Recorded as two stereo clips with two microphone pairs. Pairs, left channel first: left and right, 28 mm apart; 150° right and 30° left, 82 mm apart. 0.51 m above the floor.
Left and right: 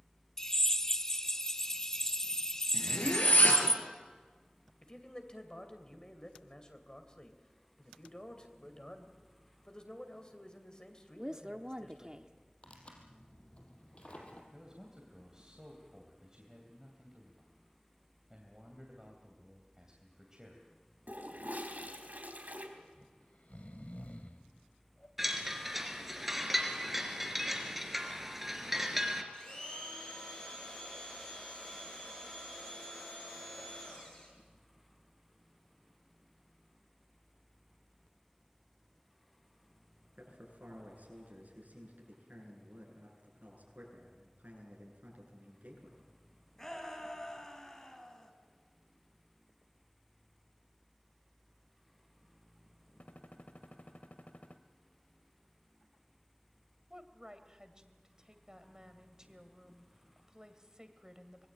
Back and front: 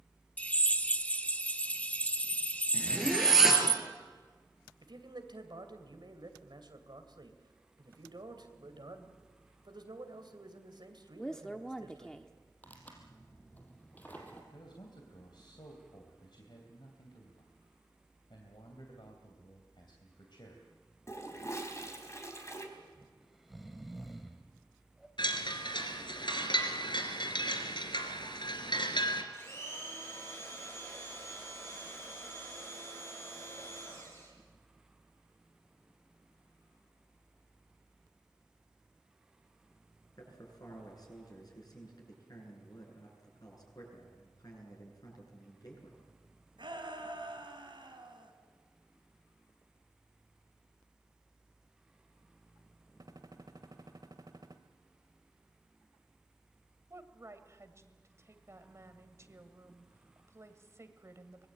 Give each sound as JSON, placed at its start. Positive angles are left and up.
{"t": 0.4, "sound": "a drill", "azimuth_deg": 145, "distance_m": 0.9}
{"t": 2.7, "sound": "a zipper", "azimuth_deg": 115, "distance_m": 4.0}
{"t": 4.8, "sound": "a man speaking", "azimuth_deg": 30, "distance_m": 3.0}
{"t": 11.2, "sound": "a woman speaking", "azimuth_deg": -80, "distance_m": 0.8}
{"t": 12.6, "sound": "tearing paper", "azimuth_deg": 135, "distance_m": 4.0}
{"t": 14.5, "sound": "a man speaking", "azimuth_deg": -155, "distance_m": 3.0}
{"t": 21.1, "sound": "a toilet flushing", "azimuth_deg": -100, "distance_m": 3.5}
{"t": 22.9, "sound": "snoring", "azimuth_deg": 115, "distance_m": 2.0}
{"t": 25.2, "sound": "a chime", "azimuth_deg": -175, "distance_m": 2.5}
{"t": 29.3, "sound": "a blender", "azimuth_deg": 150, "distance_m": 7.5}
{"t": 40.2, "sound": "a man speaking", "azimuth_deg": -115, "distance_m": 8.0}
{"t": 46.6, "sound": "a shout", "azimuth_deg": 20, "distance_m": 4.5}
{"t": 53.0, "sound": "a gunshot", "azimuth_deg": 65, "distance_m": 1.2}
{"t": 56.9, "sound": "a woman speaking", "azimuth_deg": -25, "distance_m": 2.0}